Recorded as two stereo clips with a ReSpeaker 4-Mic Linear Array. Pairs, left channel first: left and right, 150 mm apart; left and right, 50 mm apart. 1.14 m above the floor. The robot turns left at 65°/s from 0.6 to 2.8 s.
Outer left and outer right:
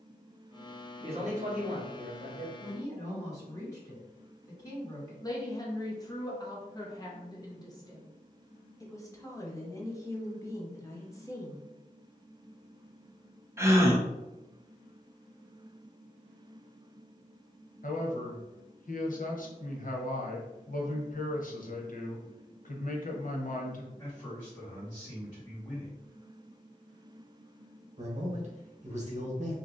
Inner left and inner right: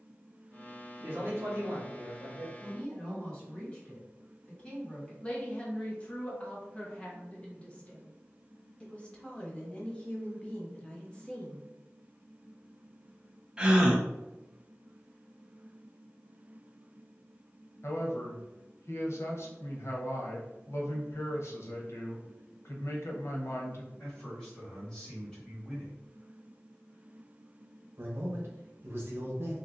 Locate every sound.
1.0 s a man speaking: 35° right, 1.4 m; by 2.5 s 130° right, 1.4 m
2.6 s a woman speaking: 10° left (ahead or behind), 2.0 m; by 5.1 s 20° left (ahead or behind), 2.0 m
5.2 s a woman speaking: 25° left (ahead or behind), 1.0 m
8.8 s a woman speaking: 20° left (ahead or behind), 0.9 m
13.6 s a gasp: 20° right (ahead or behind), 0.6 m
17.8 s a man speaking: 60° left (ahead or behind), 0.9 m
24.0 s a man speaking: 25° left (ahead or behind), 1.9 m
28.0 s a man speaking: 50° right (ahead or behind), 1.1 m